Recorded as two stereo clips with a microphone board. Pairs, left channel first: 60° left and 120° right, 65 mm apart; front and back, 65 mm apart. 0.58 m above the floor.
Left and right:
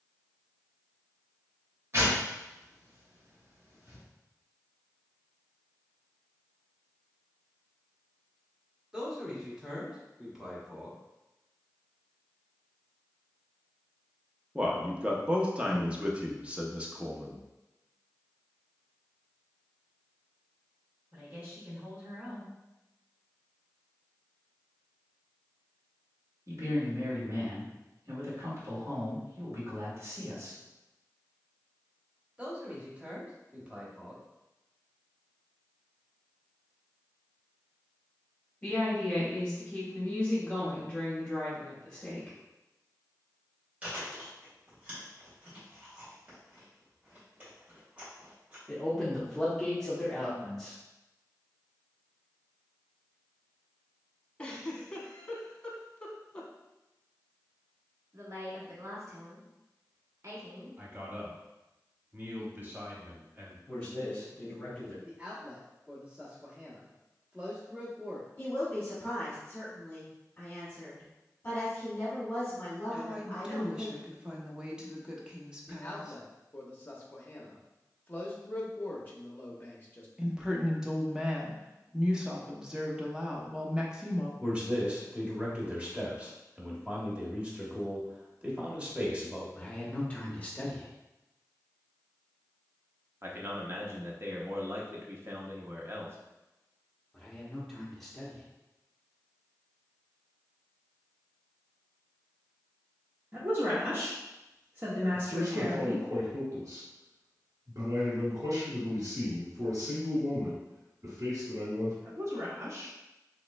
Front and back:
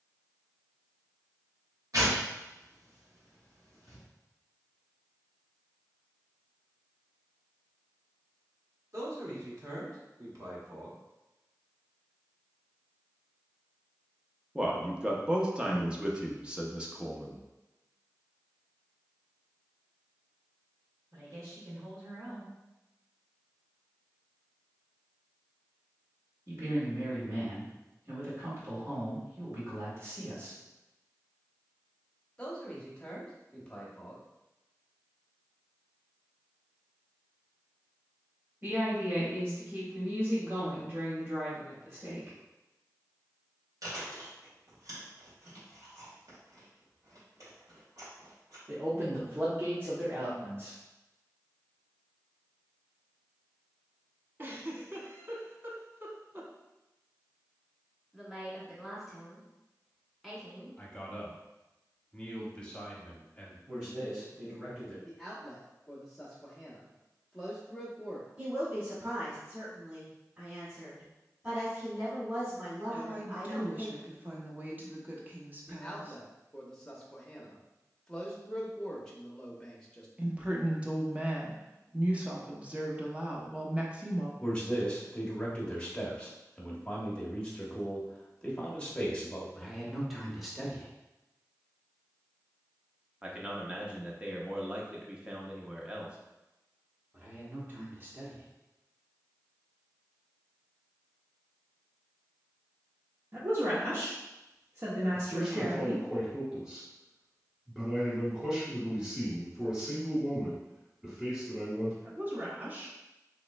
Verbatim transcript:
Those are easy terms, replied Fogg. Well, you've got both timings with you, said Miss Coleman. But I guess she can hold her own. He being a married man, and with a comfortable home, he will be glad to see us. Those are easy terms, replied Fogg. The idea is to keep the music going during the driving of the steak. It opened the floodgates of their eloquence. The Maid of the Glass Town. eighteen. I got up, kneeled beside him, and... Where's this? They directed that... The outlet for the Susquehanna flows through a gorge. He will be surprised, certainly, I answered. But as he never was my lover, God, I, I do don't wish think... I could find the way to the good king's palace. The outlet for the Susquehanna flows through a gorge in the low banks just... Impertinent old man, Miusov observed aloud, while Maximov... Where's this? They directed their steps, and when finally they reached their goal, they found a space about... But I had no time to study it. I cannot imagine that they are more likely to be found anywhere else. But I had no time to study it. That was rash, said the master At first carefully. I found it quite hopeless. But I have unquestionably seen, for a single moment, the face that I once... That was rash,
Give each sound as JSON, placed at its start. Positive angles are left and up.
{"t": 1.9, "sound": "tearing paper", "azimuth_deg": -160, "distance_m": 1.9}
{"t": 8.9, "sound": "a man speaking", "azimuth_deg": 165, "distance_m": 1.4}
{"t": 14.6, "sound": "a man speaking", "azimuth_deg": -140, "distance_m": 0.6}
{"t": 21.1, "sound": "a woman speaking", "azimuth_deg": -175, "distance_m": 1.5}
{"t": 26.5, "sound": "a man speaking", "azimuth_deg": -145, "distance_m": 1.8}
{"t": 32.4, "sound": "a man speaking", "azimuth_deg": -65, "distance_m": 1.1}
{"t": 38.6, "sound": "a woman speaking", "azimuth_deg": 130, "distance_m": 1.7}
{"t": 43.8, "sound": "chewing", "azimuth_deg": 175, "distance_m": 1.9}
{"t": 48.7, "sound": "a man speaking", "azimuth_deg": 145, "distance_m": 1.0}
{"t": 54.4, "sound": "a giggle", "azimuth_deg": 130, "distance_m": 0.7}
{"t": 58.1, "sound": "a woman speaking", "azimuth_deg": -100, "distance_m": 1.7}
{"t": 60.8, "sound": "a man speaking", "azimuth_deg": -70, "distance_m": 1.1}
{"t": 63.7, "sound": "a man speaking", "azimuth_deg": 115, "distance_m": 1.3}
{"t": 65.0, "sound": "a man speaking", "azimuth_deg": -90, "distance_m": 0.9}
{"t": 68.4, "sound": "a woman speaking", "azimuth_deg": 125, "distance_m": 1.8}
{"t": 72.9, "sound": "a woman speaking", "azimuth_deg": 180, "distance_m": 0.8}
{"t": 75.7, "sound": "a man speaking", "azimuth_deg": 70, "distance_m": 0.7}
{"t": 80.2, "sound": "a woman speaking", "azimuth_deg": -175, "distance_m": 0.6}
{"t": 84.4, "sound": "a man speaking", "azimuth_deg": -65, "distance_m": 1.0}
{"t": 89.5, "sound": "a man speaking", "azimuth_deg": 95, "distance_m": 0.8}
{"t": 93.2, "sound": "a man speaking", "azimuth_deg": -120, "distance_m": 0.7}
{"t": 97.1, "sound": "a man speaking", "azimuth_deg": 145, "distance_m": 1.1}
{"t": 103.3, "sound": "a woman speaking", "azimuth_deg": -160, "distance_m": 1.0}
{"t": 105.1, "sound": "a man speaking", "azimuth_deg": -110, "distance_m": 2.0}
{"t": 112.0, "sound": "a woman speaking", "azimuth_deg": -135, "distance_m": 1.1}